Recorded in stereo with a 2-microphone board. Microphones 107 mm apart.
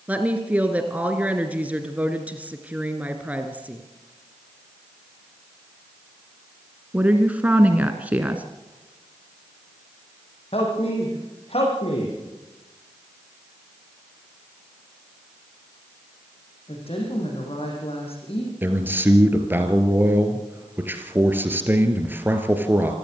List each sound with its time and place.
0.1 s a woman speaking: 15° right (ahead or behind), 1.8 m
6.9 s a woman speaking: 15° right (ahead or behind), 1.3 m
10.5 s a man speaking: 70° left (ahead or behind), 7 m
16.7 s a woman speaking: 65° left (ahead or behind), 7 m
18.6 s a man speaking: 20° right (ahead or behind), 2.5 m